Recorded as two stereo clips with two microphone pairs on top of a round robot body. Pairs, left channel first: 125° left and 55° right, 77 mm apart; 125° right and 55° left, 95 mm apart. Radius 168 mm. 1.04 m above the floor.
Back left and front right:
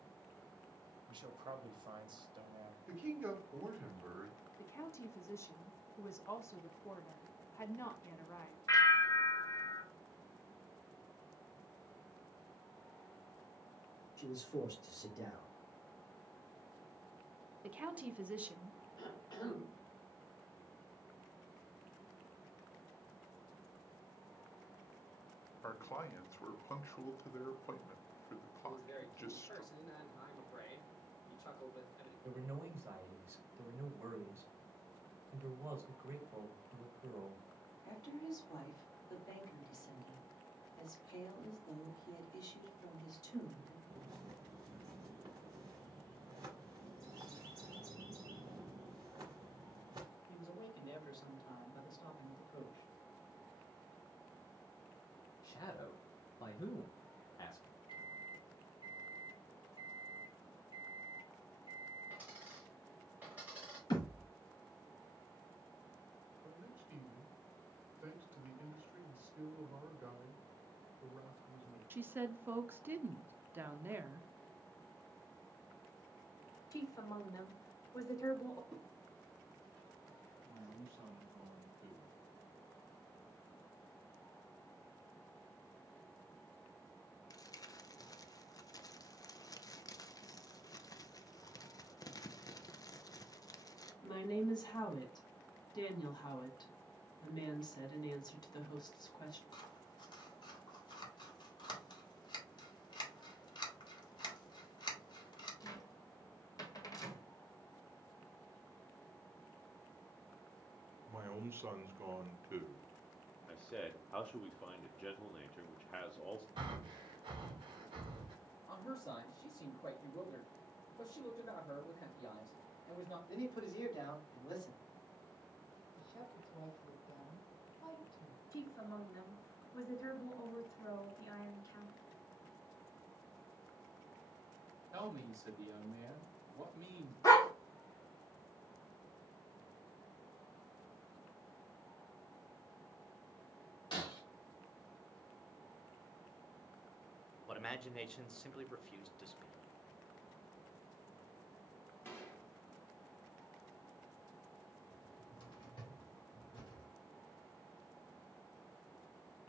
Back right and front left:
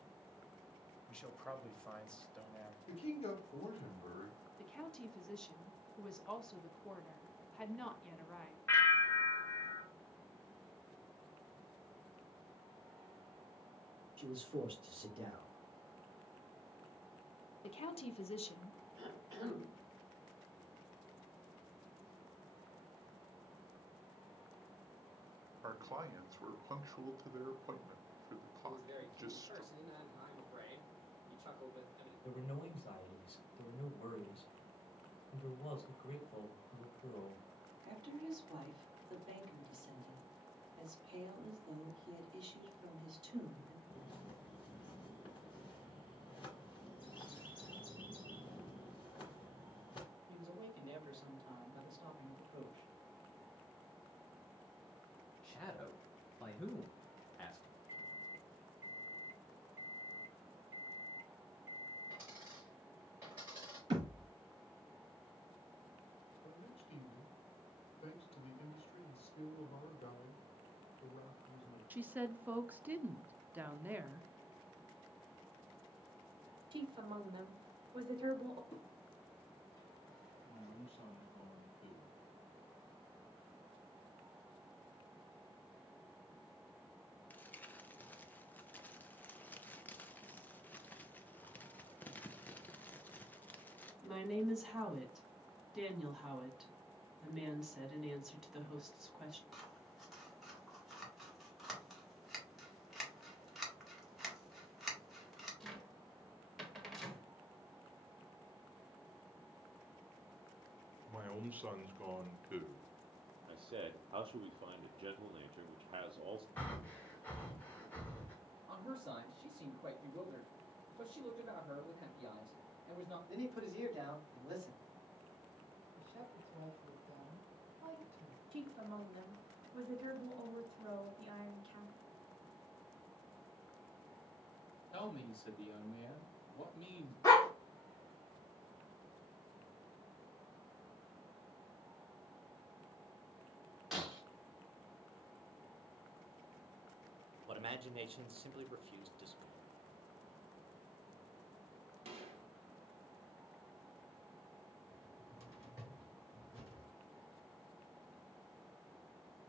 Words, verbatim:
We shall probably find Stoneham. The king of Ortenburg. The county physician, who was also the coroner, had not yet arrived. She was forced to sit down. The county physician Our clients were punctual to their appointment, for the clock just struck. Person, and I'm afraid. He chuckled with an... There were no anxieties, there were no worries, and there was a grateful little girl. After his wife, the banker descended, as pale as though he had issued from his tomb. He was awakened after some time by the stopping of the coach. Shadowed? By whom? Asked. Thanks to the industry and skill of our guide, the raft. She said folks didn't down there. Chief among them was the terrible. My own son on food. My name is Howitt, Daniel Howitt, the man said in answer to the host's question. My own son's gone too. I said, how shall we find a gentle nature which has all... On her side, she seemed quite bewildered, but she looked about her with happy eyes, and was not... Then he put his ear down and listened. The shepherd's wife looked down, liked him. Chief among them was the terrible overthrow of the Iron Count. Tell me, said the young man, what means... What imagination simply refused to speak.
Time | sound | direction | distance
1.1 | a man speaking | 40° right | 1.0 m
2.9 | a man speaking | 120° right | 1.5 m
4.6 | a woman speaking | 155° left | 0.7 m
8.7 | a bell | 170° left | 0.9 m
14.2 | a man speaking | 85° left | 3 m
17.6 | a woman speaking | 130° right | 0.6 m
19.0 | a cough | 110° left | 3 m
25.6 | a man speaking | 100° left | 0.8 m
28.6 | a man speaking | 100° left | 1.8 m
32.2 | a man speaking | 115° right | 1.8 m
37.8 | a woman speaking | 100° left | 3.5 m
43.9 | a bird | 85° right | 1.4 m
50.3 | a man speaking | 100° left | 2 m
55.4 | a man speaking | 150° left | 0.7 m
57.9 | a microwave | 120° left | 0.9 m
62.1 | a dropped coin | 15° right | 0.8 m
63.9 | a thud | 100° left | 3 m
66.4 | a man speaking | 120° right | 1.6 m
71.9 | a woman speaking | 10° left | 0.7 m
76.7 | a woman speaking | 90° left | 1.4 m
78.7 | footsteps | 105° right | 1.6 m
80.4 | a man speaking | 125° right | 1.7 m
87.3 | crumpling | 165° left | 0.6 m
94.0 | a woman speaking | 140° left | 2.0 m
99.5 | scissors | 145° left | 1.3 m
105.6 | a cupboard door | 145° left | 1.7 m
111.1 | a man speaking | straight ahead | 0.8 m
113.5 | a man speaking | 60° left | 0.5 m
116.6 | breathing | 50° right | 0.8 m
118.7 | a man speaking | 95° left | 3 m
123.3 | a man speaking | 105° left | 3.5 m
126.0 | a woman speaking | 125° left | 3 m
128.5 | a woman speaking | 90° left | 3 m
134.9 | a man speaking | 105° right | 1.7 m
137.2 | a dog barking | straight behind | 0.8 m
143.9 | breaking glass | 145° left | 0.7 m
147.5 | a man speaking | 50° left | 0.7 m
152.1 | a gunshot | 60° left | 0.6 m
154.9 | a cupboard door | 115° left | 3.5 m